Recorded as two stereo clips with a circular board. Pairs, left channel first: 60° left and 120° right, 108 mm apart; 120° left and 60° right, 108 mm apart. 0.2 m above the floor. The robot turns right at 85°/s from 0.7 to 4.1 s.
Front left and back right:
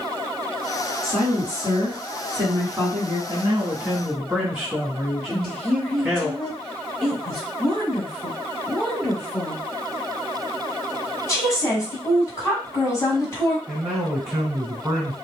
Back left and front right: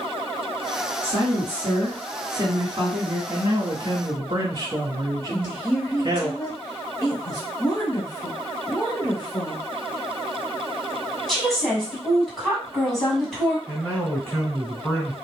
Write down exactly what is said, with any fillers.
Silence, sir, said my father. And now we come to the brimstone region. And to hear him tell it, it was wonderful, wonderful. She says the old cock girl's on the tour. And now we come to the brim.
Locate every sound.
1.0 s a woman speaking: 150° left, 2.5 m; by 3.2 s 30° right, 2.5 m
3.3 s a man speaking: 100° right, 1.5 m; by 6.3 s 30° right, 1.5 m
5.3 s a woman speaking: 130° left, 1.3 m
11.3 s a woman speaking: 35° left, 1.7 m
13.7 s a man speaking: 155° left, 1.4 m